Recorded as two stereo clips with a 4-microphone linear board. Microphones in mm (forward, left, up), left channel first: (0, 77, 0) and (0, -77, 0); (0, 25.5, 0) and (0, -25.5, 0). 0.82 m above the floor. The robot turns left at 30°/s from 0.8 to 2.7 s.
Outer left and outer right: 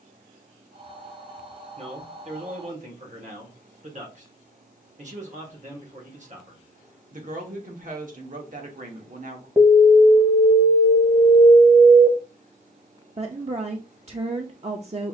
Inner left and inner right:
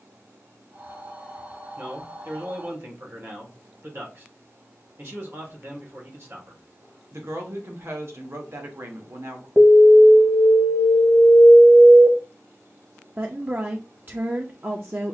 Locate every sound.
1.8 s a man speaking: 40° right (ahead or behind), 1.4 m; by 6.6 s 50° right (ahead or behind), 1.4 m
7.1 s a woman speaking: 60° right (ahead or behind), 1.2 m
9.6 s an alarm: 15° right (ahead or behind), 0.9 m
13.2 s a woman speaking: 45° right (ahead or behind), 0.5 m